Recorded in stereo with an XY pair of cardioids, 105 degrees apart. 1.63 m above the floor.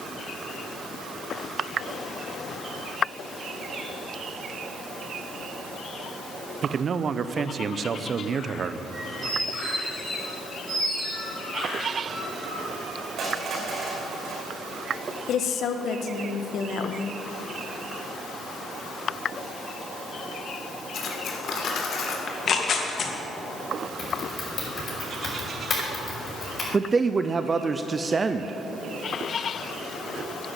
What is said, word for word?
He could no longer fancy himself so near to her. It is so good to hear you feel that way. But they would have others to send.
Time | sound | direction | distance
6.6 | a man speaking | 45° right | 0.8 m
8.9 | a squeak | 65° right | 5.5 m
15.3 | a woman speaking | 65° left | 1.3 m
20.9 | cutlery clinking | 65° left | 3 m
22.3 | tearing paper | 50° left | 1.9 m
24.0 | typing on a keyboard | 45° left | 6 m
26.7 | a man speaking | 30° right | 0.6 m